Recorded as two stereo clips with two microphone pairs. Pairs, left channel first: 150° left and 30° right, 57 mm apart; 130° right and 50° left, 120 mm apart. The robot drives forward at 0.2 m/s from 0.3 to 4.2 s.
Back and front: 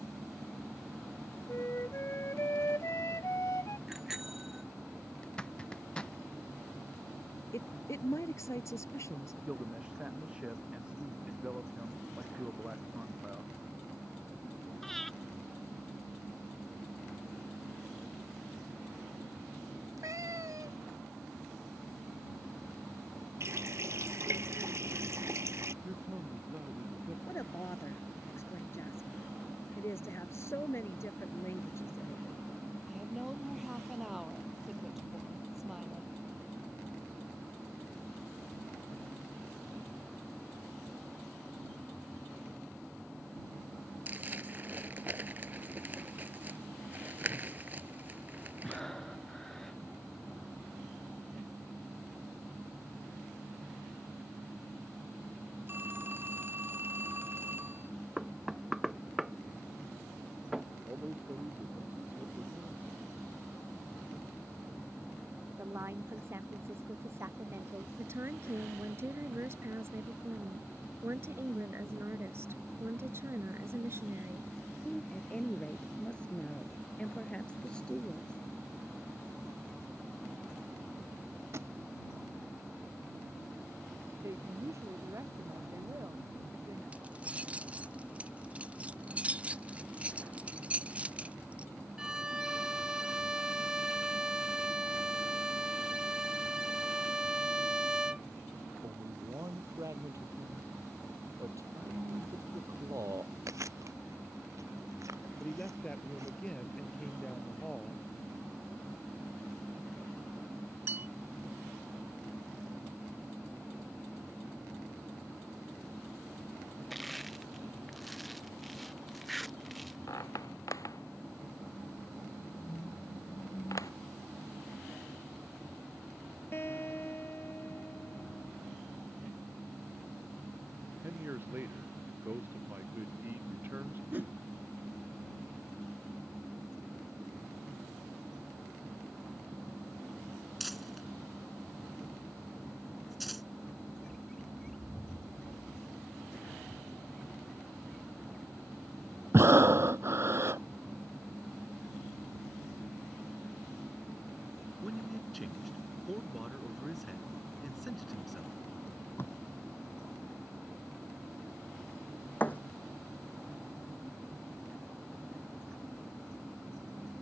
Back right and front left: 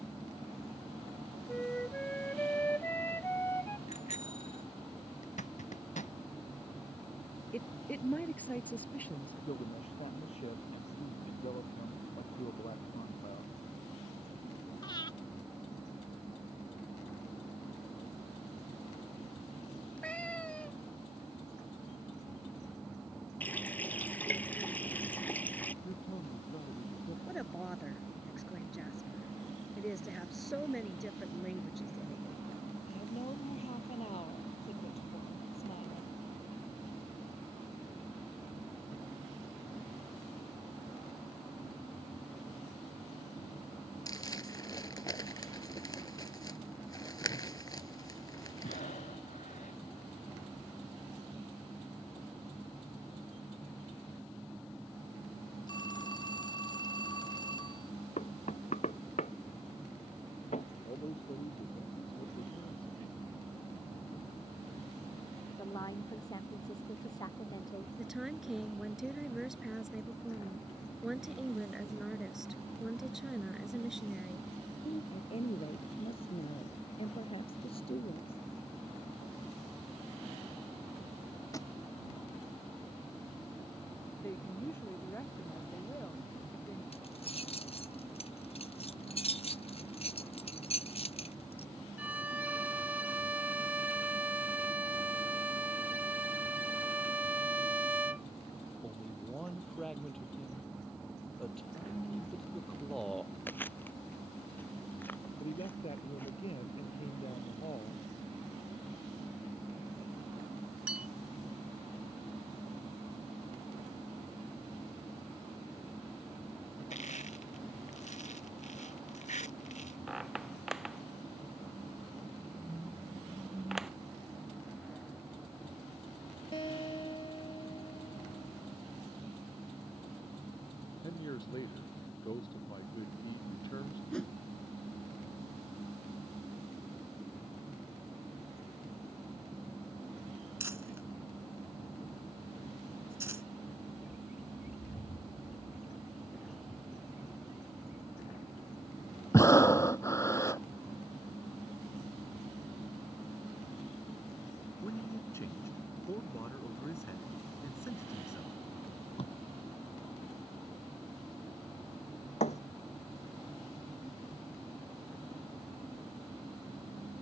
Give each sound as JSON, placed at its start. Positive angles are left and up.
{"t": 1.5, "sound": "a flute", "azimuth_deg": 150}
{"t": 3.9, "sound": "a bicycle bell", "azimuth_deg": -110}
{"t": 5.2, "sound": "a zipper", "azimuth_deg": -135}
{"t": 7.5, "sound": "a woman speaking", "azimuth_deg": 155}
{"t": 9.5, "sound": "a man speaking", "azimuth_deg": -100}
{"t": 14.8, "sound": "breathing", "azimuth_deg": -125}
{"t": 19.8, "sound": "a cat meowing", "azimuth_deg": -50}
{"t": 23.4, "sound": "a running tap", "azimuth_deg": -55}
{"t": 25.8, "sound": "a man speaking", "azimuth_deg": -85}
{"t": 27.3, "sound": "a woman speaking", "azimuth_deg": 140}
{"t": 32.9, "sound": "a woman speaking", "azimuth_deg": -110}
{"t": 44.1, "sound": "crumpling", "azimuth_deg": -80}
{"t": 48.6, "sound": "breathing", "azimuth_deg": -125}
{"t": 55.7, "sound": "a phone ringing", "azimuth_deg": -75}
{"t": 58.2, "sound": "knocking", "azimuth_deg": -115}
{"t": 60.8, "sound": "a man speaking", "azimuth_deg": -85}
{"t": 65.6, "sound": "a woman speaking", "azimuth_deg": -75}
{"t": 68.0, "sound": "a woman speaking", "azimuth_deg": -35}
{"t": 74.8, "sound": "a woman speaking", "azimuth_deg": -140}
{"t": 81.5, "sound": "a thud", "azimuth_deg": -70}
{"t": 84.2, "sound": "a woman speaking", "azimuth_deg": -60}
{"t": 86.9, "sound": "keys jangling", "azimuth_deg": -95}
{"t": 92.0, "sound": "a violin", "azimuth_deg": 5}
{"t": 98.8, "sound": "a man speaking", "azimuth_deg": -45}
{"t": 103.5, "sound": "chewing", "azimuth_deg": -55}
{"t": 105.4, "sound": "a man speaking", "azimuth_deg": -140}
{"t": 110.9, "sound": "a bell", "azimuth_deg": -25}
{"t": 116.9, "sound": "crushing", "azimuth_deg": -120}
{"t": 120.1, "sound": "a squeak", "azimuth_deg": 135}
{"t": 126.5, "sound": "a guitar", "azimuth_deg": -165}
{"t": 131.0, "sound": "a man speaking", "azimuth_deg": -80}
{"t": 134.1, "sound": "a whoosh", "azimuth_deg": -50}
{"t": 140.6, "sound": "crumpling", "azimuth_deg": 60}
{"t": 144.0, "sound": "a bird", "azimuth_deg": -125}
{"t": 149.3, "sound": "breathing", "azimuth_deg": -65}
{"t": 154.8, "sound": "a man speaking", "azimuth_deg": -120}
{"t": 158.9, "sound": "tape being pulled", "azimuth_deg": -160}
{"t": 162.4, "sound": "a thud", "azimuth_deg": -145}